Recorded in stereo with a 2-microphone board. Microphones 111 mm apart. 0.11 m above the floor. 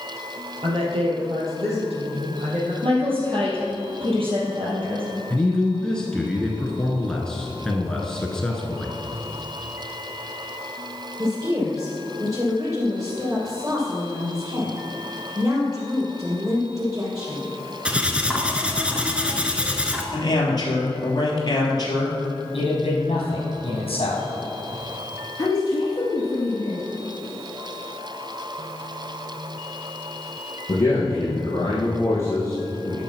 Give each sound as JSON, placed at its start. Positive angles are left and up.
{"t": 0.6, "sound": "a woman speaking", "side_deg": -55, "distance_m": 3.0}
{"t": 2.8, "sound": "a woman speaking", "side_deg": -55, "distance_m": 3.5}
{"t": 5.3, "sound": "a man speaking", "side_deg": 5, "distance_m": 1.2}
{"t": 11.2, "sound": "a woman speaking", "side_deg": -30, "distance_m": 3.5}
{"t": 17.9, "sound": "cutlery clinking", "side_deg": -10, "distance_m": 0.9}
{"t": 20.1, "sound": "a man speaking", "side_deg": 40, "distance_m": 3.0}
{"t": 22.5, "sound": "a man speaking", "side_deg": 60, "distance_m": 3.5}
{"t": 25.4, "sound": "a woman speaking", "side_deg": 35, "distance_m": 2.5}
{"t": 30.7, "sound": "a man speaking", "side_deg": 25, "distance_m": 2.5}